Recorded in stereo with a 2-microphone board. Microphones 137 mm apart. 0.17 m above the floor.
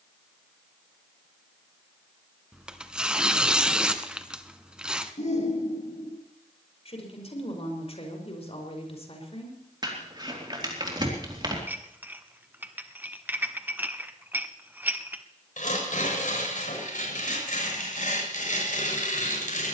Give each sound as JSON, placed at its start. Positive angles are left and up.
{"t": 2.5, "sound": "tearing paper", "side_deg": -5, "distance_m": 1.0}
{"t": 5.2, "sound": "a shout", "side_deg": 55, "distance_m": 2.5}
{"t": 6.8, "sound": "a woman speaking", "side_deg": 50, "distance_m": 5.5}
{"t": 9.8, "sound": "crumpling", "side_deg": -35, "distance_m": 3.5}
{"t": 11.7, "sound": "dishes clattering", "side_deg": -15, "distance_m": 1.0}
{"t": 15.6, "sound": "tearing paper", "side_deg": 75, "distance_m": 6.5}